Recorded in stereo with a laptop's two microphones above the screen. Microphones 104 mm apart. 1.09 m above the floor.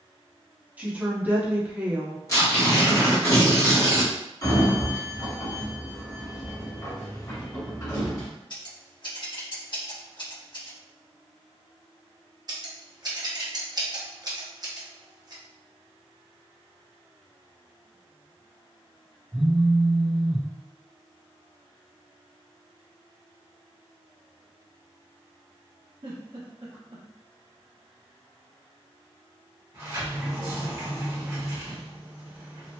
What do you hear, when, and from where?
0.8 s a woman speaking: 15° right (ahead or behind), 0.9 m
2.3 s tearing paper: 30° left (ahead or behind), 1.2 m
4.4 s a sliding door: 35° left (ahead or behind), 1.5 m
8.5 s scissors: 50° left (ahead or behind), 1.1 m
12.5 s scissors: 40° right (ahead or behind), 0.6 m
19.3 s a phone buzzing: 10° right (ahead or behind), 0.5 m
26.0 s a giggle: 50° right (ahead or behind), 1.1 m
29.7 s a sliding door: 30° right (ahead or behind), 1.1 m